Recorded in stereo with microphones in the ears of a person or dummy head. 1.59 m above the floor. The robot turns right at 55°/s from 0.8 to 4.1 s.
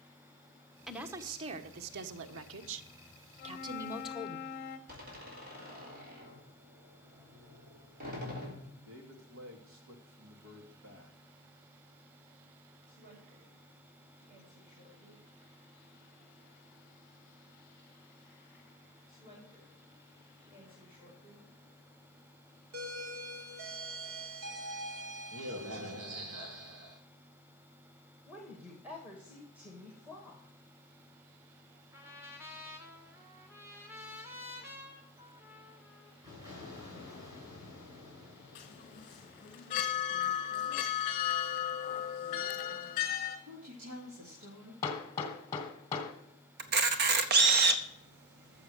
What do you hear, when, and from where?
0.9 s a woman speaking: straight behind, 1.1 m; by 4.4 s straight ahead, 1.1 m
3.4 s a flute: 85° left, 0.8 m; by 4.8 s 125° left, 0.8 m
4.9 s a door slam: 55° right (ahead or behind), 3.5 m
8.8 s a man speaking: 75° right (ahead or behind), 2.5 m
12.9 s a woman speaking: 40° right (ahead or behind), 9 m
19.1 s a woman speaking: 25° right (ahead or behind), 8.5 m
22.7 s a doorbell: 75° right (ahead or behind), 2 m
28.3 s a woman speaking: 5° right (ahead or behind), 2 m
31.9 s a trumpet: 15° right (ahead or behind), 1.8 m
36.2 s an explosion: 20° right (ahead or behind), 7 m
38.5 s a chime: 25° left (ahead or behind), 1.4 m
43.5 s a woman speaking: 80° right, 3 m
44.8 s hammering: 20° left (ahead or behind), 1.5 m
46.6 s a camera shutter: 55° right (ahead or behind), 0.8 m